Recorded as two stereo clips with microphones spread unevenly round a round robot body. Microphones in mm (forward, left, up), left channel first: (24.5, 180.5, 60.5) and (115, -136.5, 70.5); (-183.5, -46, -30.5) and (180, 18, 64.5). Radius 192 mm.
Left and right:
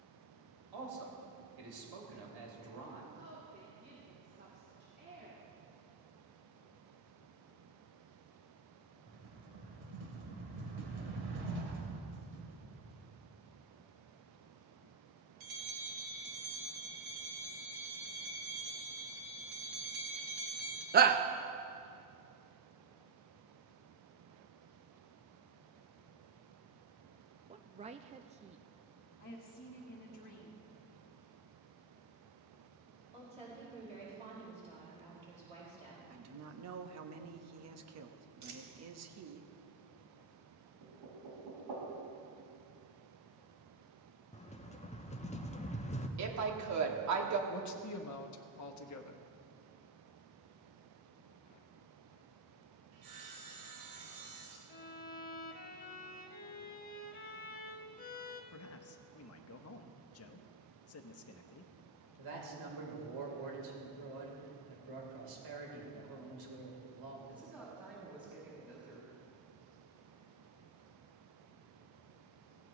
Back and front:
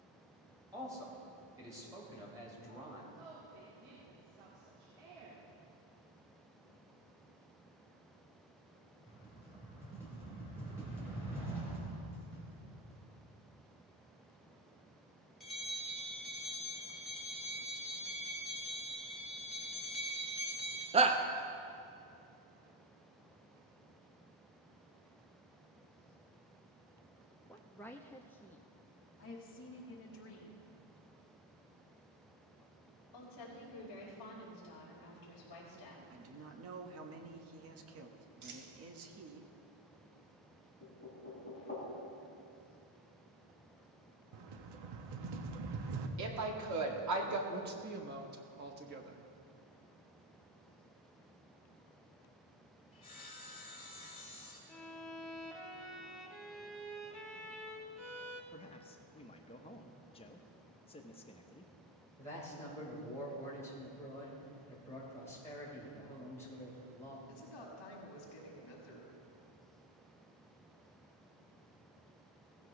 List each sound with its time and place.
0.7 s a man speaking: 75° right, 3.5 m
3.1 s a woman speaking: 15° right, 2.5 m
9.1 s a rattle: 75° right, 3 m
15.4 s a bell: 85° right, 2.5 m
20.9 s a shout: 80° right, 0.6 m
27.5 s a woman speaking: 125° right, 0.5 m
29.2 s a woman speaking: 160° left, 1.4 m
33.1 s a woman speaking: 145° right, 4.5 m
36.1 s a man speaking: 50° right, 1.1 m
38.4 s a dropped coin: 35° right, 2.5 m
40.8 s knocking: 105° right, 4.5 m
44.3 s a rattle: 40° left, 1.1 m
46.2 s a woman speaking: 40° right, 1.9 m
47.5 s a man speaking: 80° left, 1.0 m
52.9 s sawing: 100° right, 2.5 m
54.7 s a violin: 75° left, 0.6 m
58.5 s a man speaking: 130° left, 0.9 m
62.2 s a man speaking: 90° right, 3.5 m
67.3 s a woman speaking: 160° right, 5 m